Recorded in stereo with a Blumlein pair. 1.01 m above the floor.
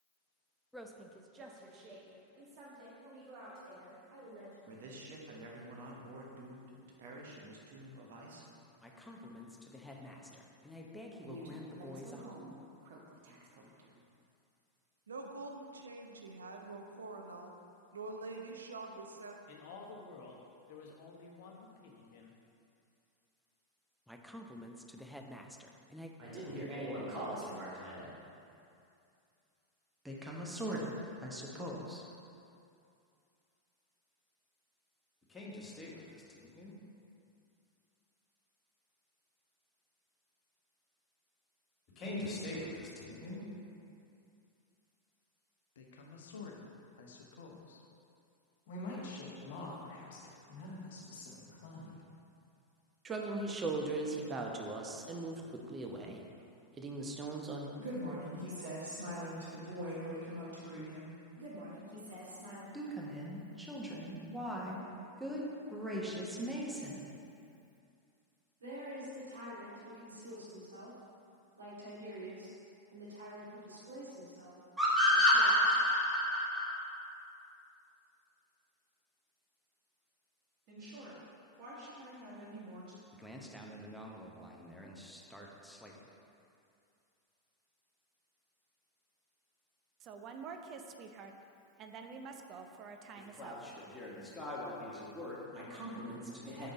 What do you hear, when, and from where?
0.7 s a woman speaking: straight ahead, 0.5 m; by 4.6 s 45° right, 2.5 m
4.7 s a man speaking: 50° right, 1.1 m
8.8 s a woman speaking: 5° left, 0.9 m
11.2 s a woman speaking: 50° right, 1.1 m
15.1 s a woman speaking: 70° right, 0.6 m
19.5 s a man speaking: 50° left, 1.1 m
24.1 s a woman speaking: straight ahead, 0.5 m
26.2 s a man speaking: 30° right, 2 m
30.1 s a woman speaking: 10° right, 1.0 m
35.2 s a man speaking: 10° left, 1.4 m
41.9 s a man speaking: 30° left, 2.0 m
45.8 s a woman speaking: 60° left, 0.8 m
48.7 s a woman speaking: 55° left, 1.7 m
53.0 s a woman speaking: 25° right, 0.8 m
57.8 s a woman speaking: 65° right, 1.4 m
61.4 s a woman speaking: 60° right, 2 m
62.7 s a woman speaking: 10° right, 1.2 m
68.6 s a woman speaking: 70° right, 2.5 m
74.8 s a scream: 15° right, 1.5 m
80.7 s a woman speaking: 40° right, 2 m
83.1 s a man speaking: straight ahead, 0.8 m
90.0 s a woman speaking: 35° right, 0.5 m
93.2 s a man speaking: 10° left, 1.6 m
95.5 s a woman speaking: 25° right, 1.8 m